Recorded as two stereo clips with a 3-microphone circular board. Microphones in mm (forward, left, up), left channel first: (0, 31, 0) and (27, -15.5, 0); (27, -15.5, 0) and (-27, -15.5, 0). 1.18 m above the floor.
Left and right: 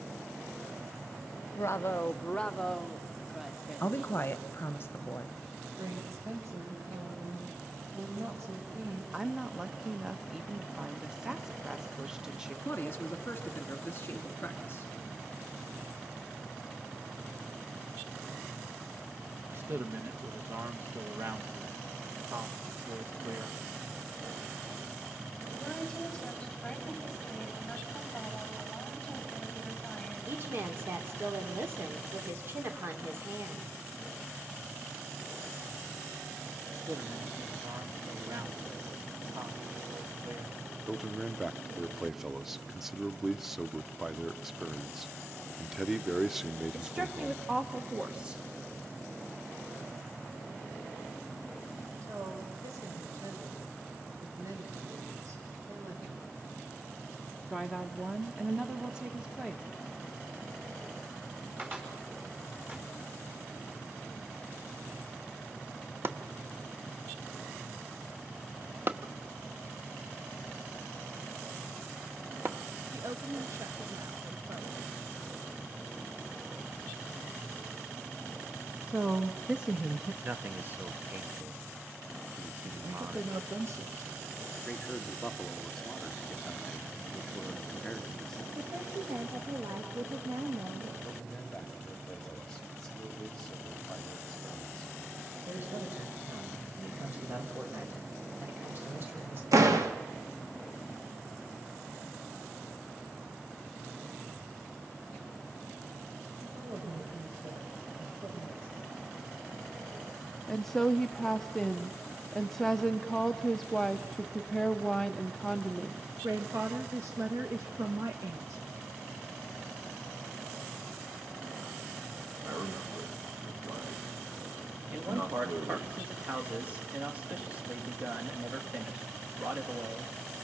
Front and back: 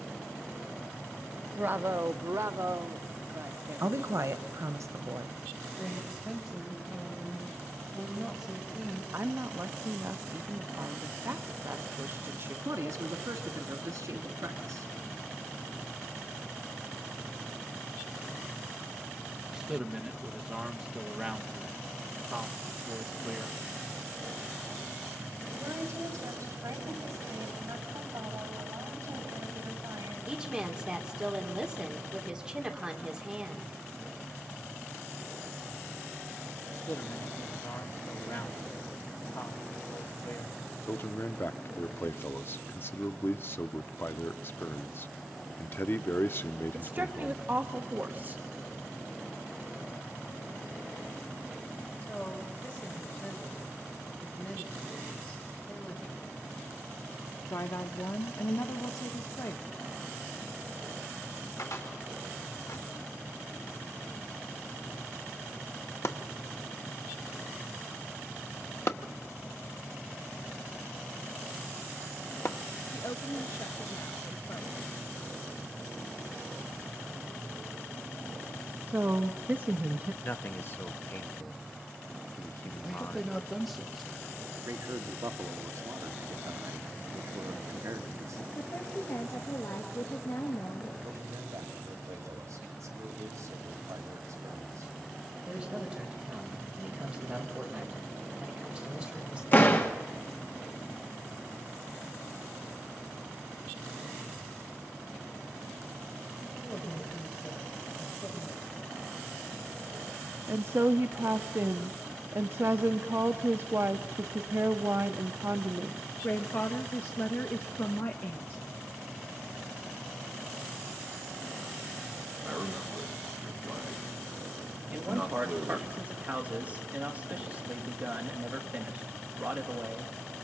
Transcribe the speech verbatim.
Bravo, bravo. I'll be quiet, promised the boy. Very expensive, um, we're not so keen. I'm not lucky enough even to find the sassafras bush to chew. Claudius was the first defender of this shameful practice. He stood a minute with his arms still around her, soft, voice clear. Willing to attempt to frighten this kid and not come follow along to the retire. Each man sat still and listened, with his chin upon his hand. Stood a minute with his arms still around her, soft, voice clear. Hilton ran back to their playfellows, considerably sobered by their experience, and Teddy very soon made his way home. Struck me with awful force. So, kissing is gentle, with many conditions. They would be good. Drive out one, and another will take his place. He opened and shut his mouth and foamed. So, kissing him took... Nothing is so painful to the human mind. Why have they not done so, Sir Hereford? Great herds of buffalo were slaughtered to get the hide, which were comparatively simple. The first event of her life, which is now known. Hilton ran back to their playfellows, considerably sobered by their experience. There is another time to come, and it comes in about a fortnight, and it comes in the history of this... He followed him a few steps, and suddenly stopped. And so he passed in, and Sazin called to his wife to prepare wine and condiments. Grandfather, this letter is from my aunt. I remember it, he replied. In one part, apartments of houses, inauspiciously begun and never finished, rotted away,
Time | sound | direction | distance
1.6 | a woman speaking | 125° left | 0.8 m
3.8 | a woman speaking | 165° left | 1.1 m
5.8 | a woman speaking | 95° right | 6 m
9.1 | a woman speaking | 140° right | 1.1 m
12.7 | a man speaking | 175° left | 1.9 m
19.5 | a man speaking | 105° right | 1.4 m
25.6 | a woman speaking | 160° right | 7 m
30.3 | a woman speaking | 105° right | 3 m
36.7 | a man speaking | 35° right | 2.5 m
40.9 | a man speaking | 25° left | 0.8 m
46.7 | a woman speaking | 130° right | 1.3 m
52.0 | a woman speaking | 65° right | 6.5 m
57.5 | a woman speaking | 15° left | 0.8 m
61.6 | a cupboard door | 5° right | 5 m
66.0 | chopping | 20° right | 1.0 m
72.9 | a woman speaking | 35° right | 1.2 m
78.9 | a woman speaking | 130° right | 1.0 m
80.2 | a man speaking | 25° right | 0.8 m
82.8 | a man speaking | 90° right | 2.5 m
84.7 | a man speaking | 160° right | 1.1 m
88.5 | a woman speaking | 40° right | 2.5 m
91.0 | a man speaking | 160° right | 3.5 m
95.5 | a man speaking | 110° right | 6 m
99.5 | a door slam | 55° right | 1.8 m
106.4 | a woman speaking | 65° right | 6.5 m
110.5 | a woman speaking | 160° right | 0.7 m
116.2 | a woman speaking | 45° right | 1.5 m
122.4 | a man speaking | 105° right | 2.5 m
124.9 | a man speaking | 120° right | 2.5 m